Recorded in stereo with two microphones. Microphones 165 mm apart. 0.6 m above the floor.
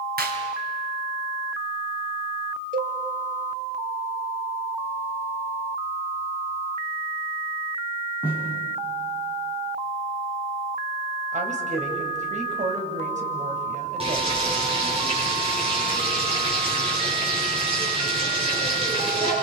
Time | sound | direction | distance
0.2 | a clap | 70° right (ahead or behind) | 3.5 m
2.7 | a cowbell | 55° right (ahead or behind) | 1.5 m
8.2 | a snare drum | 10° right (ahead or behind) | 6 m
11.3 | a woman speaking | 50° right (ahead or behind) | 3.5 m
14.0 | frying | 35° right (ahead or behind) | 9 m